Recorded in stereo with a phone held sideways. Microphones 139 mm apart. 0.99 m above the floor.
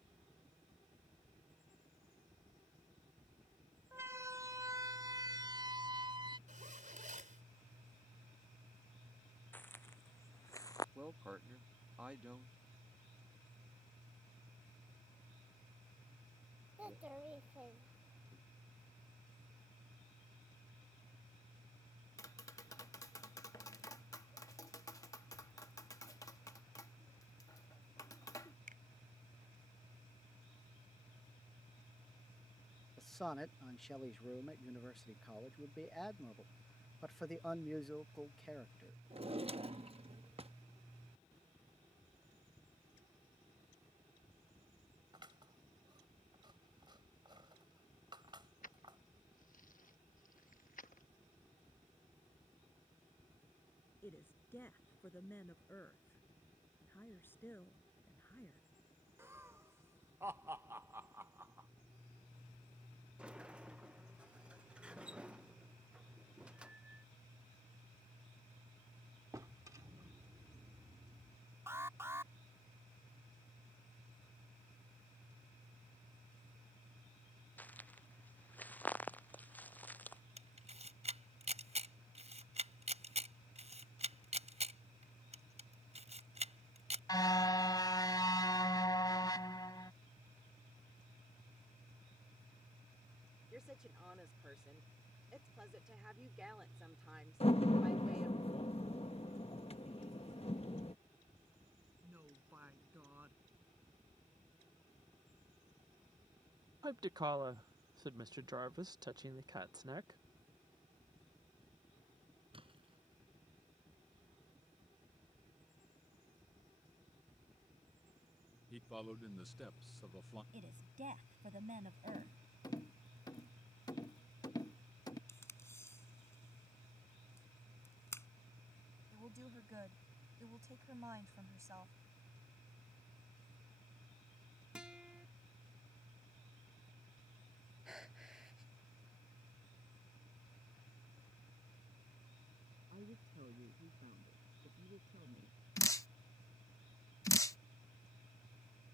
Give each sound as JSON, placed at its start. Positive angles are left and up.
{"t": 3.9, "sound": "a siren", "side_deg": -15}
{"t": 6.5, "sound": "a zipper", "side_deg": -65}
{"t": 9.5, "sound": "footsteps", "side_deg": 15}
{"t": 10.9, "sound": "a woman speaking", "side_deg": -10}
{"t": 16.8, "sound": "a child speaking", "side_deg": -10}
{"t": 22.2, "sound": "tapping", "side_deg": 25}
{"t": 28.7, "sound": "a finger snap", "side_deg": -90}
{"t": 33.0, "sound": "a man speaking", "side_deg": 0}
{"t": 39.1, "sound": "a drawer", "side_deg": -45}
{"t": 45.1, "sound": "scissors", "side_deg": -35}
{"t": 48.6, "sound": "keys jangling", "side_deg": 75}
{"t": 54.0, "sound": "a woman speaking", "side_deg": 15}
{"t": 59.2, "sound": "laughter", "side_deg": -20}
{"t": 63.2, "sound": "a sliding door", "side_deg": -5}
{"t": 69.3, "sound": "a drawer", "side_deg": -25}
{"t": 71.7, "sound": "an alarm", "side_deg": -20}
{"t": 77.6, "sound": "footsteps", "side_deg": 10}
{"t": 80.4, "sound": "a camera shutter", "side_deg": -50}
{"t": 87.1, "sound": "a car horn", "side_deg": 30}
{"t": 93.5, "sound": "a woman speaking", "side_deg": -5}
{"t": 97.4, "sound": "a door slam", "side_deg": 45}
{"t": 102.0, "sound": "a woman speaking", "side_deg": -15}
{"t": 106.8, "sound": "a woman speaking", "side_deg": -30}
{"t": 112.5, "sound": "a splash", "side_deg": -40}
{"t": 118.7, "sound": "a man speaking", "side_deg": 0}
{"t": 120.5, "sound": "a woman speaking", "side_deg": -65}
{"t": 122.1, "sound": "a rattle", "side_deg": 30}
{"t": 125.3, "sound": "tape being pulled", "side_deg": 20}
{"t": 129.1, "sound": "a woman speaking", "side_deg": -20}
{"t": 134.8, "sound": "a guitar", "side_deg": -5}
{"t": 137.8, "sound": "breathing", "side_deg": -5}
{"t": 142.9, "sound": "a woman speaking", "side_deg": -60}
{"t": 145.8, "sound": "dripping", "side_deg": 25}